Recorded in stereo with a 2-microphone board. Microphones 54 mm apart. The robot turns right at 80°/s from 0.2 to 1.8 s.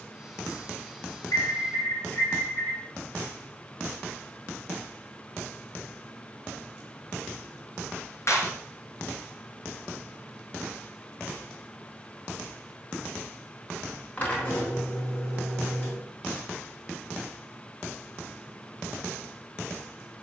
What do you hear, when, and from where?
1.3 s an alarm: 85° left, 6.5 m; by 2.8 s 120° left, 6.5 m
8.3 s a clap: 55° left (ahead or behind), 4 m
14.2 s a drill: 30° left (ahead or behind), 4.5 m